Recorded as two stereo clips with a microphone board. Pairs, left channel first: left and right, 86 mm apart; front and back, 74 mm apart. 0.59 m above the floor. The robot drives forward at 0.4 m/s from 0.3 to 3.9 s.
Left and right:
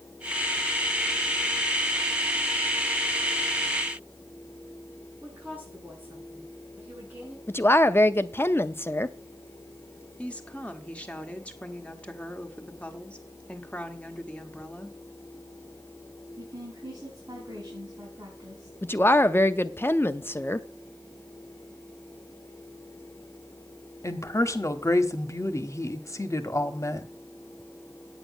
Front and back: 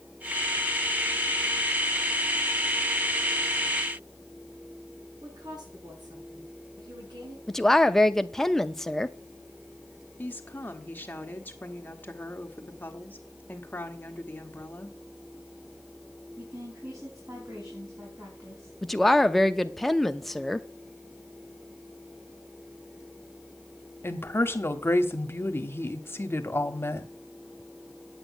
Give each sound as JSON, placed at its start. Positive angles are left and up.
{"t": 5.1, "sound": "a woman speaking", "azimuth_deg": -155, "distance_m": 8.0}
{"t": 7.5, "sound": "a woman speaking", "azimuth_deg": 80, "distance_m": 0.6}
{"t": 10.2, "sound": "a woman speaking", "azimuth_deg": 30, "distance_m": 1.2}
{"t": 16.4, "sound": "a woman speaking", "azimuth_deg": -135, "distance_m": 4.5}
{"t": 18.8, "sound": "a woman speaking", "azimuth_deg": 85, "distance_m": 0.6}
{"t": 24.0, "sound": "a woman speaking", "azimuth_deg": 50, "distance_m": 1.2}